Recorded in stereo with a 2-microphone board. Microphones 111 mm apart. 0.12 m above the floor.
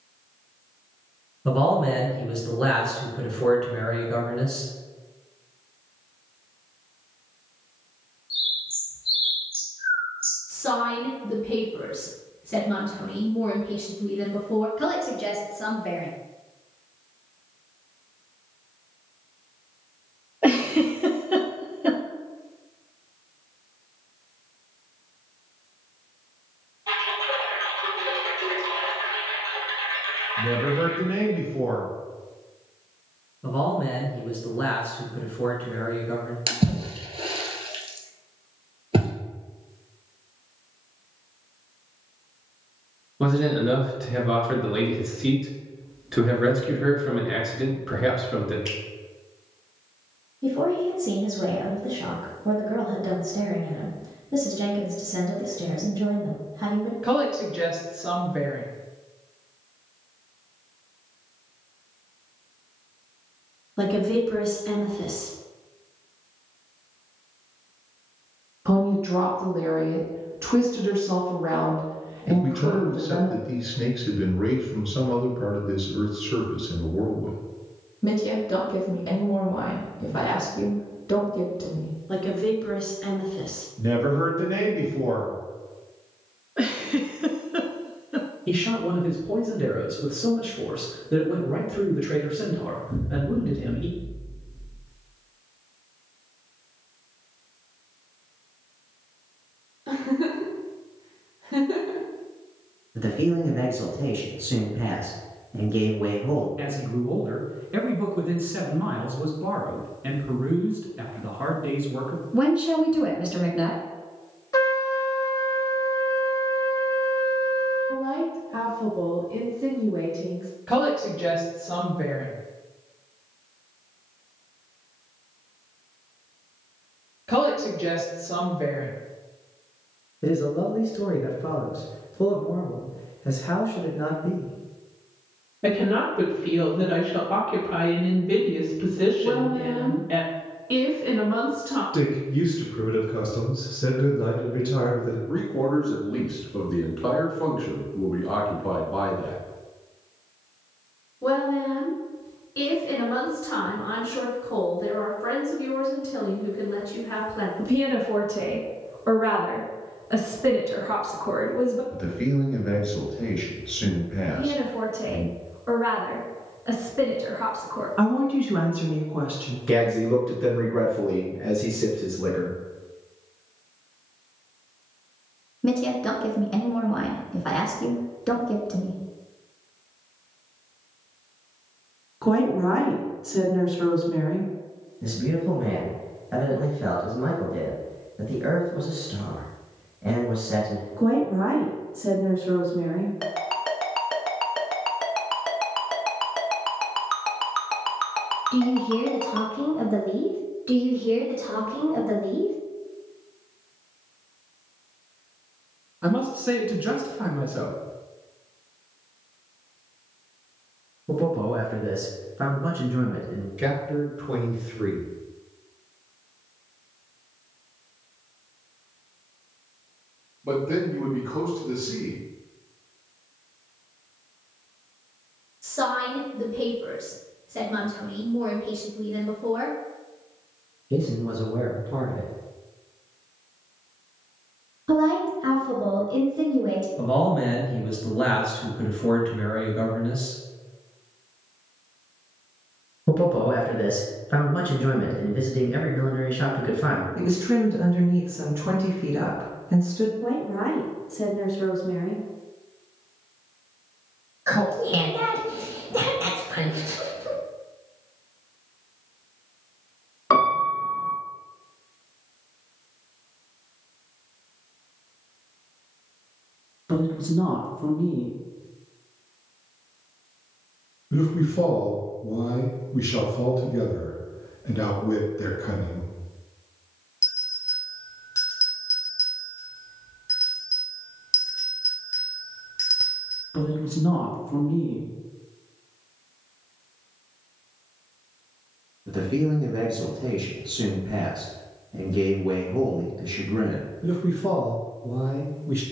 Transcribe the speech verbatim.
Of all men, he was the last who could afford to marry a governess. Sign the papers, said Montoni, more impatiently than before. Poet suggests some variant. Never heard the name before. Of all men, he was the last who could afford to marry a governess. Wasn't it enough to have offered the lady his seat, to have rescued her from an accident, perhaps from the... Before he had seen his way out of the shock, or the girl had done staring at him, Missus Jenkins descended the stairs and joined them, having been... Kullak suggests some variant. Like a vaporous amethyst. Ponya dropped the lariat, twisted herself around, and if we cannot accept that these snakes had been raised from some other part of this earth's surface in a whirlwind. Mitya, don't give me any more wine. If I ask you, don't give it to me. Like a vaporous amethyst. Never heard the name before. He shot one of his poisoned arrows with so much force that it went right through the traitor centaur and wounded him. The feeling of exultation soon passed and gave way wholly. As he grew older, every book within seven miles was borrowed and perused after the hard day's work of... When shall we do it, Mister McNutt? Polite, affable, insinuating. Kullak suggests some variant. Kullak suggests some variant. It is a lovely story that follows, full of marvel, as how should it not be? I cannot but feel that I shall occupy an invidious position. Well, ma'am, in, if in a month's time... Dick, used to primitive customs, said goodnight and retired with it. Three quarters at least of the entire function will be occupied by that. Well, ma'am, if in a month's time I'm short of coal, there are friends of yours in Tilling who can let you have plenty. A pianoforte, or rather, a spinet or harpsichord was... But the feeling of exultation soon passed. Pianoforte, or rather, a spinet or harpsichord. I want you to answer me a question. Gagsby looked at them regretfully as he sipped his liquor. Mitya, don't give me any more wine. If I ask you, don't give it to me. Quite right, said Nurse Rosemary. This beautiful man evidently felt as Michael did, that the earth was a star, and was set in... Quite right, said Nurse Rosemary. Do you hear the talking of the leaf? Do you hear the talking of the leaf? I must say it to justify myself. Popopo, after this, found much enjoyment in Chapter twenty-three. But then you would be close to the sea. Sign the papers, said Montoni, more impatiently than before. Jason was aware of a part of it. Polite, affable, insinuating. Of all men, he was the last who could afford to marry a governess. Popopo, after this, found much enjoyment in visiting every millinery shop he could find. It was trimmed underneath some twenty feet up, and stood... Quite right, said Nurse Rosemary. Oh, yeah, that, that that's funny. But it was not for me. But if we fall, why, we shall fall together, and outwit their cunning. But it was not for me. But the feeling of exultation soon passed, and gave way wholly to chagrin. But if we fall, why, we shall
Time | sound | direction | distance
1.4 | a man speaking | 5° left (ahead or behind) | 1.5 m
8.3 | a bird | 60° right (ahead or behind) | 1.0 m
10.5 | a woman speaking | 10° left (ahead or behind) | 1.6 m
14.8 | a woman speaking | centre (ahead or behind) | 1.4 m
20.4 | a giggle | 15° right (ahead or behind) | 0.8 m
26.9 | typing on a keyboard | 35° right (ahead or behind) | 1.3 m
30.4 | a man speaking | 20° right (ahead or behind) | 1.3 m
33.4 | a man speaking | 15° left (ahead or behind) | 1.2 m
36.5 | a splash | 60° right (ahead or behind) | 0.7 m
43.2 | a man speaking | 5° right (ahead or behind) | 1.4 m
48.6 | a finger snap | 5° right (ahead or behind) | 1.2 m
50.4 | a woman speaking | 35° right (ahead or behind) | 1.8 m
57.0 | a woman speaking | 5° right (ahead or behind) | 1.3 m
63.8 | a woman speaking | 5° left (ahead or behind) | 1.5 m
68.7 | a woman speaking | 25° right (ahead or behind) | 1.8 m
72.3 | a man speaking | centre (ahead or behind) | 1.5 m
78.0 | a woman speaking | 30° left (ahead or behind) | 1.4 m
82.1 | a woman speaking | 10° left (ahead or behind) | 1.2 m
83.8 | a man speaking | 30° right (ahead or behind) | 1.6 m
86.6 | a giggle | 10° right (ahead or behind) | 0.6 m
88.5 | a man speaking | 5° right (ahead or behind) | 1.5 m
92.9 | an explosion | 30° right (ahead or behind) | 1.4 m
99.9 | a giggle | 45° right (ahead or behind) | 1.5 m
103.0 | a man speaking | 25° right (ahead or behind) | 1.2 m
106.6 | a man speaking | 20° right (ahead or behind) | 1.0 m
112.3 | a woman speaking | 10° right (ahead or behind) | 1.0 m
114.5 | a trumpet | 35° left (ahead or behind) | 0.5 m
117.9 | a woman speaking | 30° right (ahead or behind) | 1.8 m
120.7 | a woman speaking | 10° right (ahead or behind) | 1.6 m
127.3 | a woman speaking | 30° right (ahead or behind) | 2.0 m
130.2 | a man speaking | 25° left (ahead or behind) | 1.1 m
135.6 | a woman speaking | 25° right (ahead or behind) | 1.8 m
139.2 | a woman speaking | 20° right (ahead or behind) | 1.4 m
141.9 | a man speaking | 20° left (ahead or behind) | 1.2 m
145.3 | a man speaking | 5° left (ahead or behind) | 1.4 m
151.2 | a woman speaking | 25° left (ahead or behind) | 1.8 m
157.6 | a woman speaking | 30° right (ahead or behind) | 1.2 m
161.9 | a man speaking | 10° left (ahead or behind) | 1.4 m
164.3 | a woman speaking | 25° right (ahead or behind) | 1.2 m
168.0 | a woman speaking | 15° right (ahead or behind) | 1.1 m
169.7 | a man speaking | 5° left (ahead or behind) | 1.4 m
175.6 | a woman speaking | 5° left (ahead or behind) | 1.1 m
182.2 | a woman speaking | 5° right (ahead or behind) | 1.3 m
185.0 | a man speaking | 10° right (ahead or behind) | 2.0 m
191.0 | a woman speaking | 20° right (ahead or behind) | 1.4 m
193.2 | a ringtone | 5° left (ahead or behind) | 0.5 m
198.5 | a woman speaking | 20° right (ahead or behind) | 1.2 m
200.7 | a woman speaking | 20° right (ahead or behind) | 1.6 m
206.0 | a man speaking | 15° right (ahead or behind) | 1.1 m
211.1 | a man speaking | 20° right (ahead or behind) | 1.1 m
213.6 | a man speaking | 10° right (ahead or behind) | 1.6 m
220.4 | a man speaking | 20° right (ahead or behind) | 1.7 m
225.6 | a woman speaking | 30° right (ahead or behind) | 1.7 m
230.9 | a man speaking | 25° right (ahead or behind) | 1.5 m
234.9 | a woman speaking | 40° right (ahead or behind) | 1.4 m
237.0 | a man speaking | 10° left (ahead or behind) | 1.6 m
243.1 | a man speaking | 15° left (ahead or behind) | 1.5 m
247.2 | a woman speaking | 25° right (ahead or behind) | 1.3 m
250.2 | a woman speaking | 5° left (ahead or behind) | 1.6 m
254.5 | laughter | 25° right (ahead or behind) | 1.2 m
260.3 | a piano | 30° left (ahead or behind) | 1.1 m
266.9 | a man speaking | 40° right (ahead or behind) | 1.7 m
271.1 | a man speaking | 30° left (ahead or behind) | 1.2 m
277.2 | a bell | 30° left (ahead or behind) | 0.7 m
283.5 | a man speaking | 20° left (ahead or behind) | 1.2 m
289.1 | a man speaking | 45° right (ahead or behind) | 1.6 m
294.0 | a man speaking | 25° right (ahead or behind) | 1.2 m